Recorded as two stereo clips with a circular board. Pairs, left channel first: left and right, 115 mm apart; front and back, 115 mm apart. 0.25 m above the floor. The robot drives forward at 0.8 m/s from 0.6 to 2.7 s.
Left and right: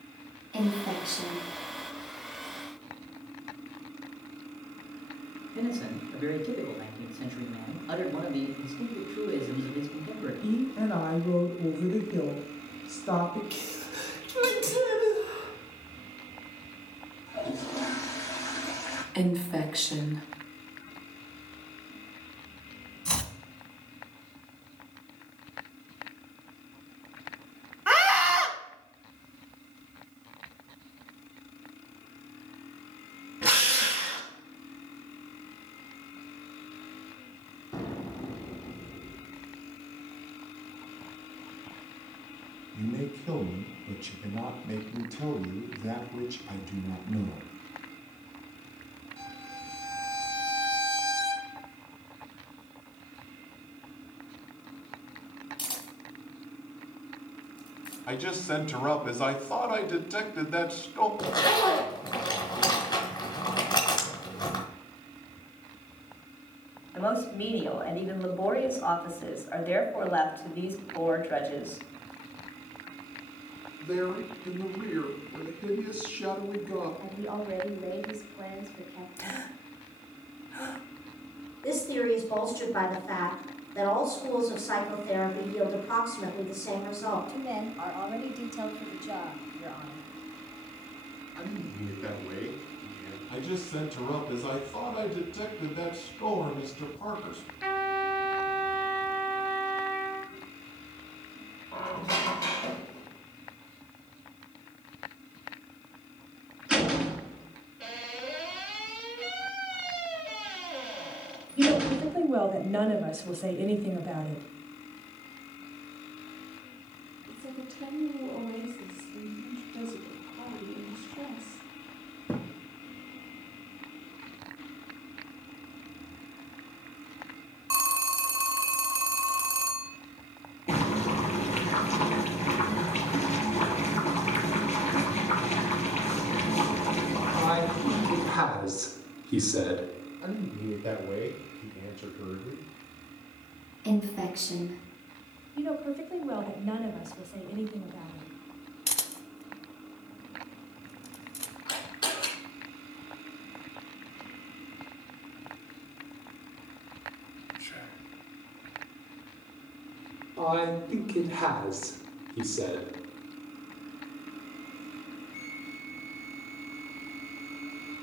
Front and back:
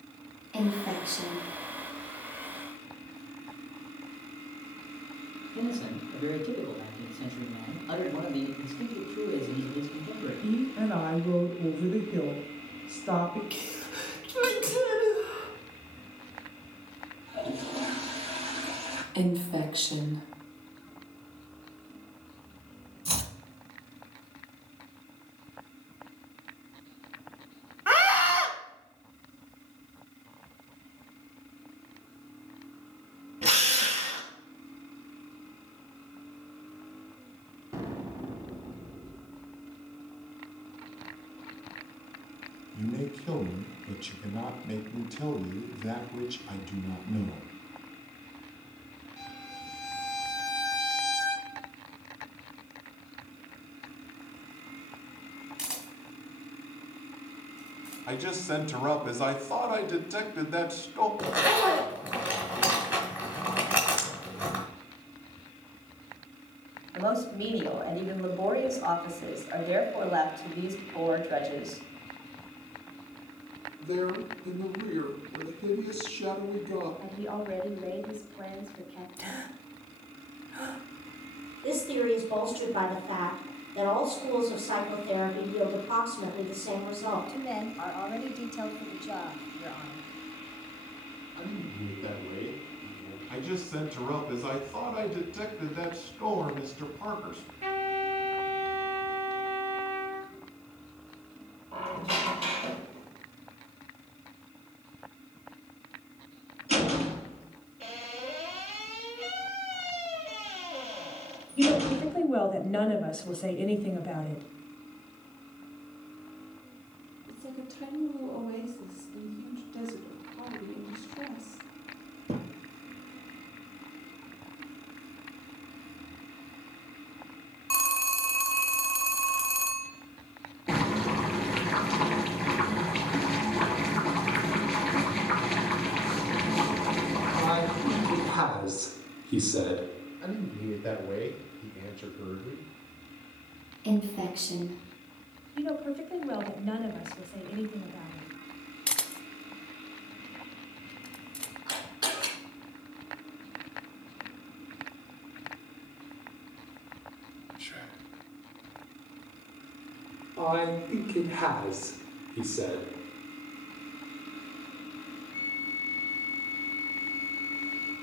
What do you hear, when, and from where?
0.5 s a woman speaking: 95° right, 1.9 m; by 1.5 s 120° right, 2 m
5.5 s a man speaking: 135° right, 2.5 m
10.4 s a woman speaking: 110° left, 1.3 m
13.5 s a sneeze: 100° right, 2.5 m
17.3 s a toilet flushing: 155° left, 2 m
19.1 s a woman speaking: 175° right, 1.7 m
23.1 s chopping: 170° left, 0.8 m
27.9 s a scream: 140° right, 1.3 m
33.4 s a drill: 165° right, 2 m
37.7 s an explosion: 130° left, 1.1 m
42.7 s a man speaking: 95° right, 1.6 m
49.2 s a violin: 70° right, 2 m
55.6 s a camera shutter: 100° left, 2 m
58.1 s a man speaking: 155° left, 1.0 m
61.2 s a zipper: 115° left, 1.9 m
67.0 s a woman speaking: 150° left, 1.5 m
73.8 s a woman speaking: 165° right, 2 m
77.0 s a woman speaking: 110° right, 1.5 m
79.2 s a gasp: 130° left, 0.9 m
81.6 s a woman speaking: 155° left, 3.5 m
87.3 s a woman speaking: 75° right, 1.2 m
91.3 s a man speaking: straight behind, 1.9 m
93.3 s a man speaking: 105° left, 1.8 m
97.6 s a trumpet: 175° right, 1.4 m
101.7 s a squeak: 150° left, 3.5 m
106.7 s a door slam: 175° right, 2.5 m
111.6 s a woman speaking: 70° right, 1.1 m
117.3 s a woman speaking: 120° right, 3 m
122.3 s a thud: 165° left, 1.2 m
127.7 s a phone ringing: 45° right, 1.0 m
130.7 s boiling: 95° left, 3 m
137.3 s a man speaking: 140° right, 2.5 m
140.2 s a man speaking: 100° right, 3 m
143.8 s a woman speaking: 155° right, 3.5 m
145.6 s a woman speaking: 110° right, 1.5 m
148.9 s a camera shutter: 80° left, 0.6 m
151.7 s a camera shutter: 135° left, 2 m
157.6 s whispering: 100° left, 1.1 m
160.4 s a man speaking: 115° right, 3.5 m
165.3 s a flute: 100° left, 3.5 m